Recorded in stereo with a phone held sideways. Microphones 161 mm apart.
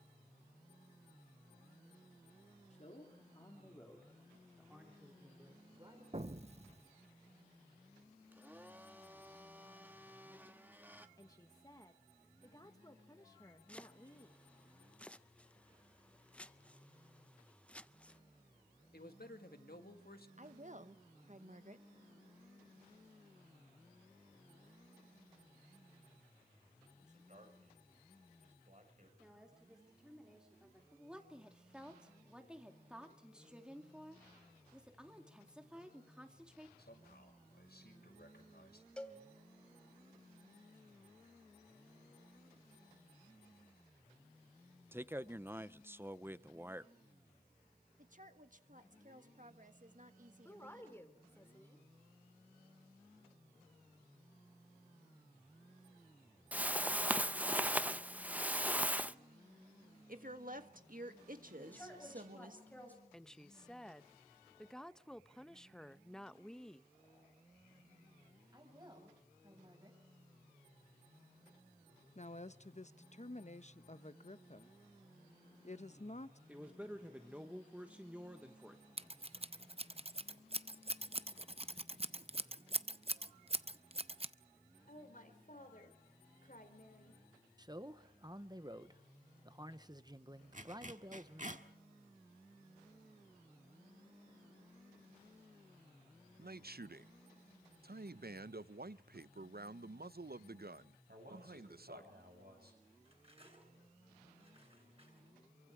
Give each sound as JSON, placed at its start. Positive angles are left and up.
{"t": 2.7, "sound": "a man speaking", "side_deg": 45, "distance_m": 2.5}
{"t": 6.1, "sound": "an explosion", "side_deg": -40, "distance_m": 0.7}
{"t": 8.3, "sound": "a blender", "side_deg": -10, "distance_m": 1.2}
{"t": 11.2, "sound": "a woman speaking", "side_deg": 20, "distance_m": 1.2}
{"t": 13.7, "sound": "chopping", "side_deg": 10, "distance_m": 0.5}
{"t": 18.9, "sound": "a man speaking", "side_deg": 70, "distance_m": 1.8}
{"t": 20.4, "sound": "a woman speaking", "side_deg": -50, "distance_m": 1.0}
{"t": 27.0, "sound": "a man speaking", "side_deg": -50, "distance_m": 5.0}
{"t": 29.2, "sound": "a woman speaking", "side_deg": -5, "distance_m": 3.0}
{"t": 30.9, "sound": "a woman speaking", "side_deg": -5, "distance_m": 2.0}
{"t": 36.8, "sound": "a man speaking", "side_deg": 75, "distance_m": 6.0}
{"t": 39.0, "sound": "a cowbell", "side_deg": 5, "distance_m": 2.0}
{"t": 44.9, "sound": "a man speaking", "side_deg": -15, "distance_m": 0.5}
{"t": 48.0, "sound": "a woman speaking", "side_deg": -50, "distance_m": 1.5}
{"t": 50.5, "sound": "a woman speaking", "side_deg": 15, "distance_m": 3.5}
{"t": 56.5, "sound": "a whoosh", "side_deg": -10, "distance_m": 0.5}
{"t": 60.1, "sound": "a woman speaking", "side_deg": -55, "distance_m": 1.6}
{"t": 61.6, "sound": "a woman speaking", "side_deg": 10, "distance_m": 7.0}
{"t": 63.1, "sound": "a woman speaking", "side_deg": 5, "distance_m": 0.7}
{"t": 68.5, "sound": "a woman speaking", "side_deg": -25, "distance_m": 6.5}
{"t": 72.2, "sound": "a woman speaking", "side_deg": 45, "distance_m": 0.8}
{"t": 76.5, "sound": "a man speaking", "side_deg": -10, "distance_m": 1.2}
{"t": 79.0, "sound": "scissors", "side_deg": -40, "distance_m": 0.6}
{"t": 84.9, "sound": "a woman speaking", "side_deg": 55, "distance_m": 3.0}
{"t": 87.6, "sound": "a man speaking", "side_deg": -25, "distance_m": 1.0}
{"t": 90.5, "sound": "a zipper", "side_deg": -50, "distance_m": 1.3}
{"t": 96.4, "sound": "a man speaking", "side_deg": -70, "distance_m": 0.5}
{"t": 101.1, "sound": "a man speaking", "side_deg": -75, "distance_m": 7.5}
{"t": 103.0, "sound": "cutlery clinking", "side_deg": -35, "distance_m": 8.5}